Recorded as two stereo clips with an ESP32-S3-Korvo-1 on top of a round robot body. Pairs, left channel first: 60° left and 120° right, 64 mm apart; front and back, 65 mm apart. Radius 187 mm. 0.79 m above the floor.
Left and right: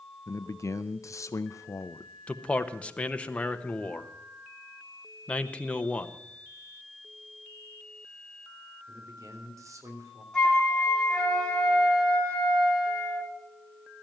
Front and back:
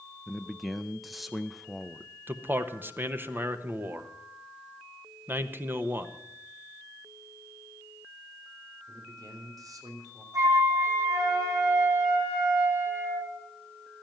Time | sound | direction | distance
0.3 | a man speaking | 90° left | 0.6 m
2.3 | a man speaking | 130° left | 1.3 m
8.9 | a man speaking | 155° right | 3.5 m
10.3 | a flute | 140° left | 2.5 m